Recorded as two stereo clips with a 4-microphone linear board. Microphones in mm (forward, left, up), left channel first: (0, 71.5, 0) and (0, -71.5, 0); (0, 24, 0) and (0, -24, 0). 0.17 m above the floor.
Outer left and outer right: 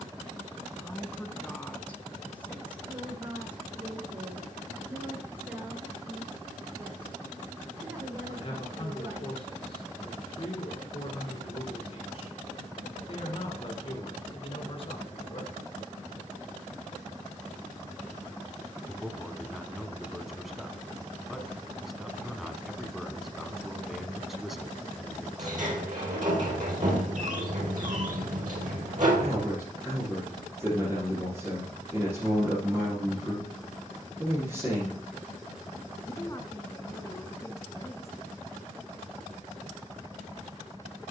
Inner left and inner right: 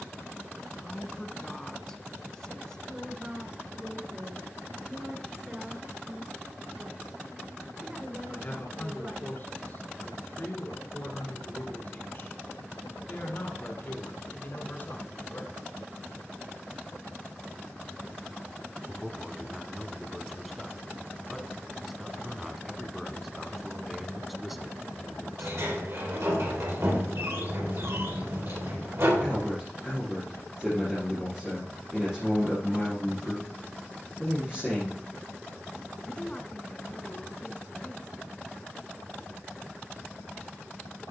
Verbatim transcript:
I forgot. I have a hundred horses, three or four hundred rubles each. They are not like this. You know where something, right? The Bobo did not know the birds were stuffed, but stuffed or not, every bird is bound to obey an explicit Albert, Albert, said Madame de Morcerf, in a tone of mild reproof. What are you saying?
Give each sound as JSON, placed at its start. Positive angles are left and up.
{"t": 0.8, "sound": "a woman speaking", "side_deg": 10, "distance_m": 1.1}
{"t": 2.9, "sound": "a woman speaking", "side_deg": -35, "distance_m": 1.8}
{"t": 8.3, "sound": "a man speaking", "side_deg": 40, "distance_m": 2.0}
{"t": 14.2, "sound": "a man speaking", "side_deg": 40, "distance_m": 1.8}
{"t": 18.9, "sound": "a man speaking", "side_deg": 0, "distance_m": 1.0}
{"t": 25.4, "sound": "a sliding door", "side_deg": -65, "distance_m": 3.0}
{"t": 29.2, "sound": "a man speaking", "side_deg": -15, "distance_m": 4.5}
{"t": 36.0, "sound": "a woman speaking", "side_deg": 25, "distance_m": 1.2}